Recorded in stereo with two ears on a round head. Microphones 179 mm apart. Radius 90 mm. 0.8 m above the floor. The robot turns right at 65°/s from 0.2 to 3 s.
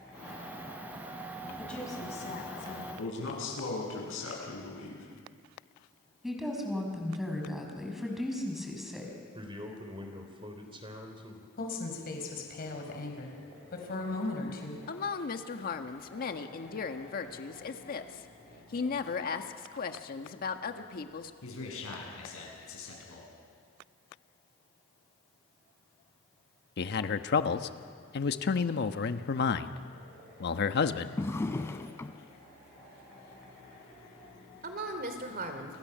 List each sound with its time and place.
1.6 s a woman speaking: straight ahead, 6 m; by 2.9 s 80° left, 6 m
3.0 s a man speaking: 75° left (ahead or behind), 9 m; by 5.1 s 70° left (ahead or behind), 9 m
6.2 s a woman speaking: centre (ahead or behind), 5 m
9.3 s a man speaking: 25° right (ahead or behind), 3.5 m
11.6 s a woman speaking: 50° left (ahead or behind), 5 m
14.9 s a woman speaking: 50° left (ahead or behind), 1.6 m
21.4 s a man speaking: 80° left, 7.5 m
26.8 s a man speaking: 55° left (ahead or behind), 1.2 m
31.2 s a drawer: 15° left (ahead or behind), 1.5 m
34.6 s a woman speaking: 45° right (ahead or behind), 2.5 m